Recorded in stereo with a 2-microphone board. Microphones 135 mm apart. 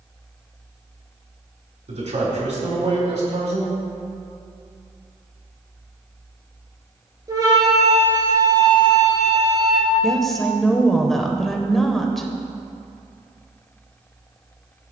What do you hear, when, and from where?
1.9 s a man speaking: 65° right (ahead or behind), 3.5 m
7.3 s a flute: 30° right (ahead or behind), 2 m
10.0 s a woman speaking: centre (ahead or behind), 0.9 m